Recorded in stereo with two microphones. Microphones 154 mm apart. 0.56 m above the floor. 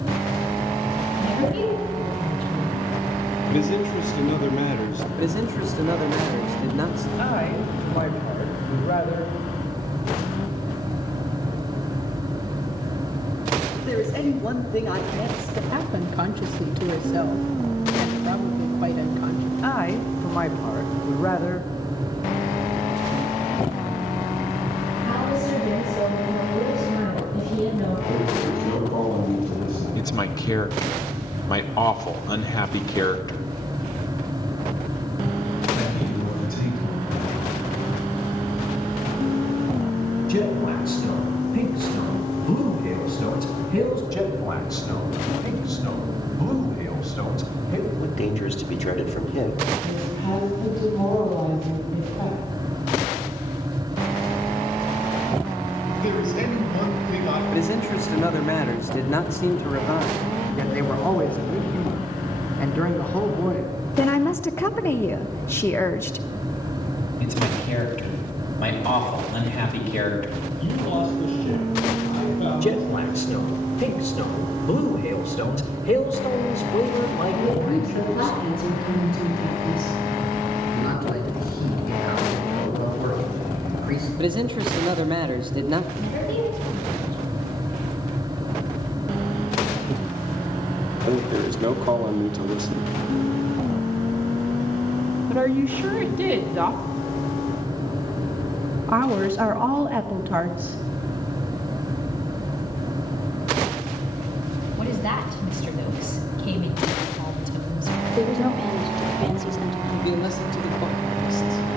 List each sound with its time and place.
1.2 s a woman speaking: 55° left (ahead or behind), 4.5 m
3.5 s a man speaking: 55° left (ahead or behind), 1.0 m
5.2 s a man speaking: 20° right (ahead or behind), 1.0 m
7.2 s a man speaking: 55° left (ahead or behind), 2.5 m
13.7 s a man speaking: 20° left (ahead or behind), 1.1 m
15.7 s a woman speaking: 30° right (ahead or behind), 0.7 m
19.6 s a man speaking: 15° left (ahead or behind), 0.8 m
25.0 s a woman speaking: 70° left (ahead or behind), 6.5 m
28.1 s a man speaking: 70° left (ahead or behind), 4 m
29.9 s a man speaking: 25° left (ahead or behind), 1.0 m
35.7 s a man speaking: 65° left (ahead or behind), 6 m
40.3 s a man speaking: 70° left (ahead or behind), 5 m
44.1 s a man speaking: 25° left (ahead or behind), 3.5 m
47.9 s a man speaking: 45° left (ahead or behind), 1.9 m
49.8 s a woman speaking: 25° left (ahead or behind), 4 m
55.9 s a man speaking: 60° left (ahead or behind), 3 m
57.5 s a man speaking: 15° left (ahead or behind), 1.0 m
60.5 s a man speaking: 10° left (ahead or behind), 1.7 m
64.0 s a woman speaking: 15° left (ahead or behind), 0.7 m
67.2 s a man speaking: 60° left (ahead or behind), 2.5 m
70.6 s a man speaking: 50° left (ahead or behind), 7 m
72.6 s a man speaking: 45° left (ahead or behind), 2.5 m
77.4 s a woman speaking: 75° left (ahead or behind), 6 m
80.7 s a man speaking: 70° left (ahead or behind), 5.5 m
84.2 s a man speaking: 30° right (ahead or behind), 0.8 m
86.0 s a woman speaking: 70° left (ahead or behind), 9.5 m
91.1 s a man speaking: 25° right (ahead or behind), 0.9 m
95.3 s a woman speaking: 10° right (ahead or behind), 1.1 m
98.9 s a woman speaking: 10° right (ahead or behind), 0.8 m
104.8 s a woman speaking: 65° left (ahead or behind), 3 m
108.1 s a woman speaking: centre (ahead or behind), 1.5 m
109.8 s a man speaking: 25° left (ahead or behind), 1.2 m